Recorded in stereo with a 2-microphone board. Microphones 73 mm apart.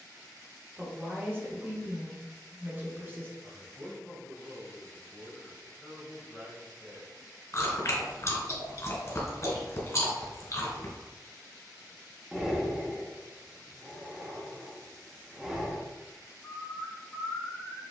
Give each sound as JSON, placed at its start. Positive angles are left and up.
{"t": 0.8, "sound": "a woman speaking", "side_deg": -30, "distance_m": 1.1}
{"t": 3.4, "sound": "a man speaking", "side_deg": 10, "distance_m": 0.9}
{"t": 7.5, "sound": "chewing", "side_deg": 45, "distance_m": 1.1}
{"t": 12.3, "sound": "breathing", "side_deg": -5, "distance_m": 0.7}
{"t": 16.4, "sound": "a bird", "side_deg": 15, "distance_m": 1.4}